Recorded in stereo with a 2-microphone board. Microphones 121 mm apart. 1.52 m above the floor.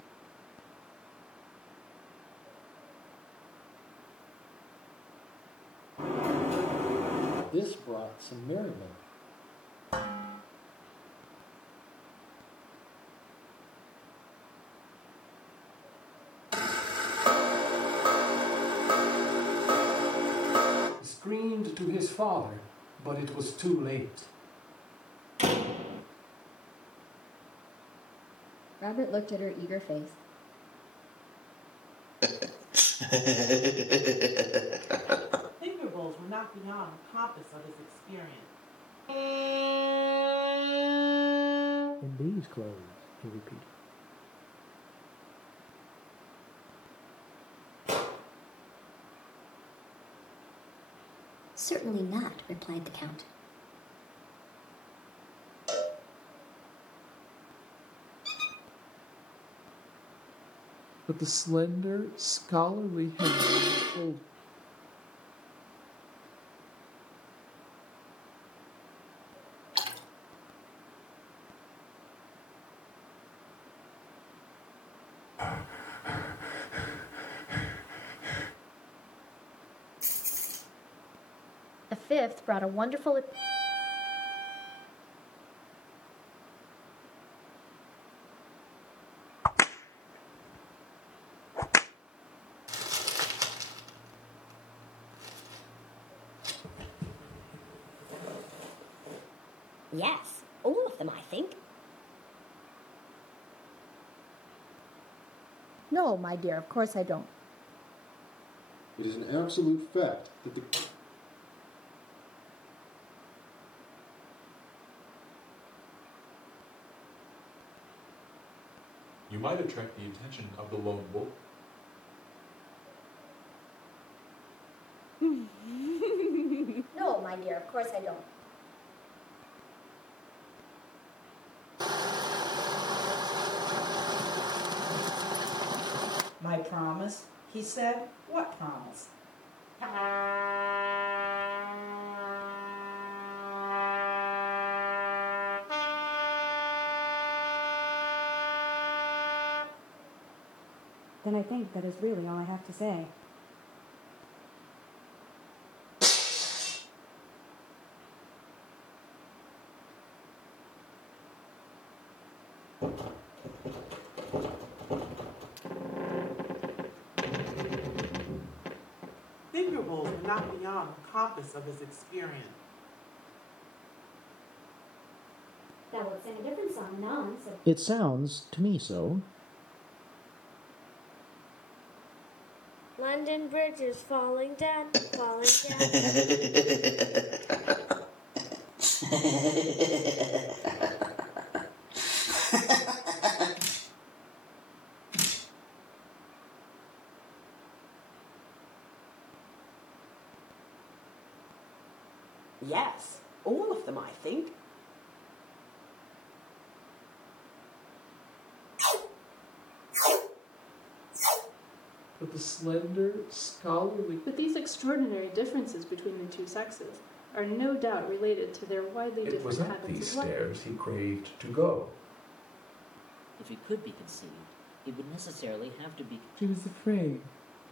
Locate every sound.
6.0 s a sliding door: 65° right (ahead or behind), 10 m
7.5 s a man speaking: 45° left (ahead or behind), 4 m
9.9 s dishes clattering: 55° right (ahead or behind), 5 m
16.5 s a chime: 45° right (ahead or behind), 3.5 m
21.0 s a man speaking: 35° right (ahead or behind), 7.5 m
25.4 s a door slam: 70° right (ahead or behind), 2 m
28.8 s a woman speaking: 25° left (ahead or behind), 1.9 m
32.2 s laughter: 15° right (ahead or behind), 3.5 m
35.6 s a woman speaking: 70° right (ahead or behind), 9 m
39.1 s a violin: 70° right (ahead or behind), 3.5 m
42.0 s a man speaking: 10° left (ahead or behind), 0.8 m
47.9 s an explosion: 90° right, 6.5 m
51.6 s a woman speaking: 30° left (ahead or behind), 3 m
55.7 s a cowbell: 30° right (ahead or behind), 5 m
58.2 s a squeak: 5° left (ahead or behind), 4.5 m
61.1 s a woman speaking: 30° right (ahead or behind), 1.4 m
63.2 s dishes clattering: 35° right (ahead or behind), 1.8 m
69.8 s a splash: 50° right (ahead or behind), 3 m
75.4 s breathing: 20° left (ahead or behind), 1.2 m
80.0 s keys jangling: 25° right (ahead or behind), 7.5 m
81.9 s a woman speaking: centre (ahead or behind), 1.3 m
83.3 s a violin: 40° right (ahead or behind), 7 m
89.5 s a crack: 25° left (ahead or behind), 0.5 m
92.7 s crumpling: 30° right (ahead or behind), 3 m
96.6 s footsteps: 35° right (ahead or behind), 7.5 m; by 99.2 s 55° right (ahead or behind), 7 m
99.9 s a woman speaking: 70° right (ahead or behind), 1.3 m
105.9 s a woman speaking: 30° right (ahead or behind), 0.5 m
109.0 s a man speaking: 45° left (ahead or behind), 4 m
110.7 s a snare drum: 80° right, 8 m
119.3 s a man speaking: 50° right (ahead or behind), 8 m
125.2 s laughter: 55° left (ahead or behind), 0.7 m
126.9 s a woman speaking: centre (ahead or behind), 9.5 m
131.8 s crushing: 35° right (ahead or behind), 0.8 m
136.4 s a woman speaking: 80° right, 7 m
139.8 s a trumpet: 65° right (ahead or behind), 7 m
145.7 s a trumpet: 30° left (ahead or behind), 3 m
151.2 s a woman speaking: 45° right (ahead or behind), 1.4 m
156.0 s breaking glass: 5° left (ahead or behind), 8.5 m
162.8 s a rattle: 60° right (ahead or behind), 6 m
165.6 s a squeak: 15° right (ahead or behind), 8.5 m
169.5 s a woman speaking: 25° left (ahead or behind), 5 m
175.9 s a woman speaking: 75° right (ahead or behind), 5 m
177.7 s a man speaking: 40° right (ahead or behind), 0.6 m
183.0 s singing: 85° left, 1.0 m
184.9 s laughter: 15° left (ahead or behind), 3.5 m
188.4 s laughter: 50° right (ahead or behind), 4.5 m
193.6 s dripping: 20° right (ahead or behind), 4.5 m
202.6 s a woman speaking: 30° right (ahead or behind), 3 m
208.8 s tape being pulled: 70° right (ahead or behind), 1.8 m
212.2 s a woman speaking: 10° left (ahead or behind), 7 m
214.3 s a woman speaking: 25° left (ahead or behind), 4 m
219.2 s a man speaking: 35° right (ahead or behind), 5.5 m
223.4 s a man speaking: 55° right (ahead or behind), 2.5 m
226.4 s a woman speaking: 15° left (ahead or behind), 1.7 m